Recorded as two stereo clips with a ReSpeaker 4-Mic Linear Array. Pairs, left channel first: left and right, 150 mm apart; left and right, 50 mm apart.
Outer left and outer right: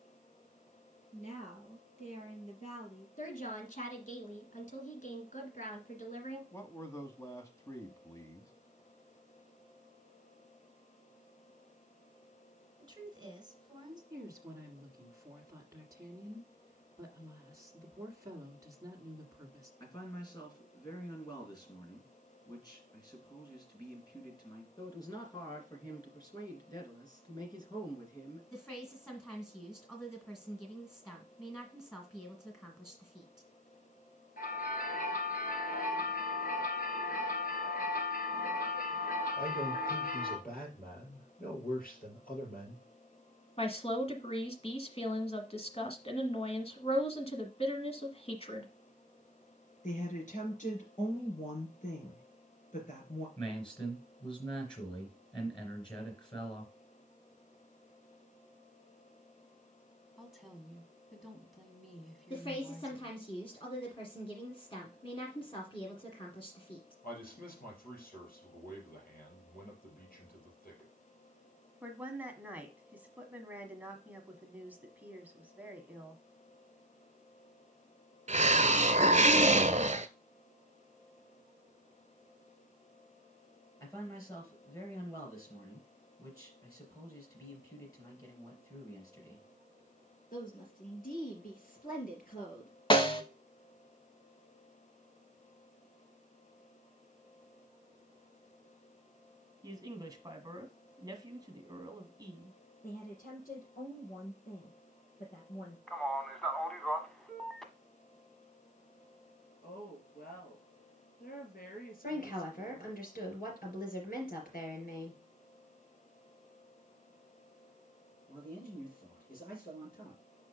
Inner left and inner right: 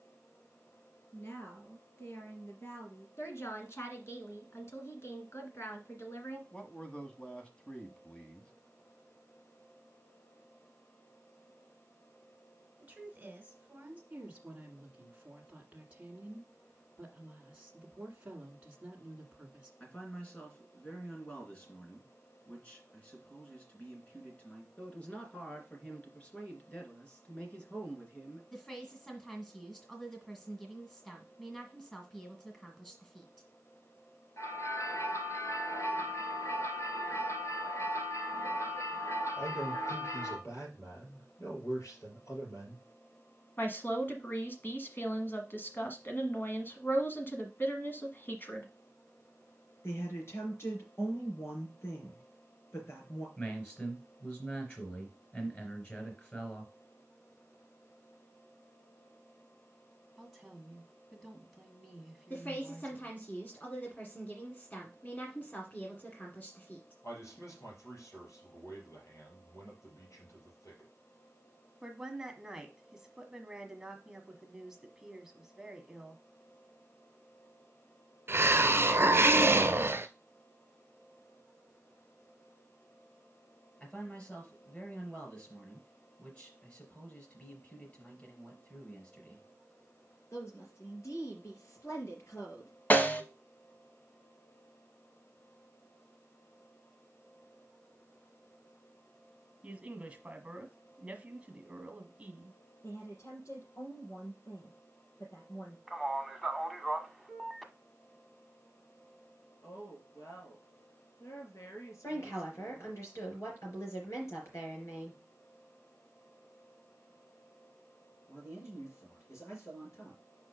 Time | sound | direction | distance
1.1 | a woman speaking | 45° left (ahead or behind) | 3.5 m
3.2 | a woman speaking | 55° left (ahead or behind) | 1.7 m
6.5 | a man speaking | 20° left (ahead or behind) | 1.0 m
12.8 | a woman speaking | 30° right (ahead or behind) | 2 m
14.1 | a woman speaking | 20° right (ahead or behind) | 1.7 m
19.8 | a man speaking | 25° left (ahead or behind) | 2.5 m
24.8 | a man speaking | 25° left (ahead or behind) | 2.5 m
28.5 | a woman speaking | 15° left (ahead or behind) | 2 m
34.4 | a bell | 65° left (ahead or behind) | 1.3 m
39.4 | a man speaking | 65° left (ahead or behind) | 4.5 m
43.6 | a woman speaking | 40° left (ahead or behind) | 1.2 m
49.8 | a woman speaking | 55° left (ahead or behind) | 3.5 m
53.4 | a man speaking | 30° left (ahead or behind) | 2.5 m
60.2 | a woman speaking | centre (ahead or behind) | 1.7 m
62.3 | a woman speaking | 35° left (ahead or behind) | 1.8 m
67.0 | a man speaking | 70° left (ahead or behind) | 4.5 m
71.8 | a woman speaking | 10° right (ahead or behind) | 1.3 m
78.3 | a hiss | 50° right (ahead or behind) | 0.6 m
83.8 | a man speaking | 25° left (ahead or behind) | 3.5 m
90.3 | a woman speaking | 65° left (ahead or behind) | 3.5 m
92.9 | a snare drum | 30° left (ahead or behind) | 0.9 m
99.6 | a man speaking | 25° right (ahead or behind) | 1.3 m
102.8 | a woman speaking | 60° left (ahead or behind) | 3.5 m
105.9 | a man speaking | 5° left (ahead or behind) | 1.1 m
109.6 | a woman speaking | 70° left (ahead or behind) | 3 m
112.0 | a woman speaking | 65° left (ahead or behind) | 4 m
118.3 | a man speaking | 65° left (ahead or behind) | 4 m